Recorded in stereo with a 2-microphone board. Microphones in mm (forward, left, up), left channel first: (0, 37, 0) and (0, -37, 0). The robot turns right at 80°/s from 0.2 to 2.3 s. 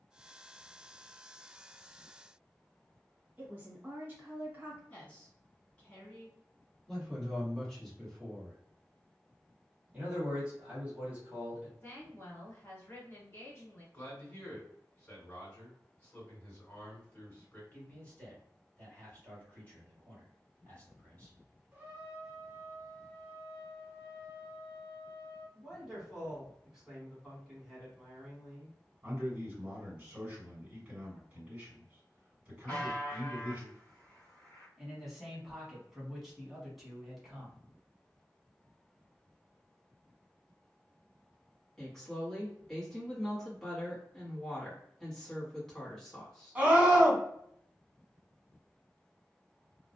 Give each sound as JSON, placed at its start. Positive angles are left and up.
{"t": 3.4, "sound": "a woman speaking", "side_deg": -25, "distance_m": 1.2}
{"t": 4.9, "sound": "a woman speaking", "side_deg": 25, "distance_m": 1.9}
{"t": 6.9, "sound": "a man speaking", "side_deg": 5, "distance_m": 1.6}
{"t": 9.9, "sound": "a man speaking", "side_deg": -20, "distance_m": 1.6}
{"t": 11.8, "sound": "a woman speaking", "side_deg": 35, "distance_m": 1.4}
{"t": 13.9, "sound": "a man speaking", "side_deg": 20, "distance_m": 1.8}
{"t": 17.7, "sound": "a man speaking", "side_deg": 25, "distance_m": 1.9}
{"t": 21.7, "sound": "a trumpet", "side_deg": -20, "distance_m": 1.8}
{"t": 25.5, "sound": "a man speaking", "side_deg": -5, "distance_m": 1.4}
{"t": 29.0, "sound": "a man speaking", "side_deg": -20, "distance_m": 1.9}
{"t": 32.7, "sound": "a buzzer", "side_deg": 20, "distance_m": 1.5}
{"t": 34.8, "sound": "a man speaking", "side_deg": -5, "distance_m": 1.1}
{"t": 41.8, "sound": "a woman speaking", "side_deg": 5, "distance_m": 1.1}
{"t": 46.5, "sound": "a scream", "side_deg": -20, "distance_m": 1.2}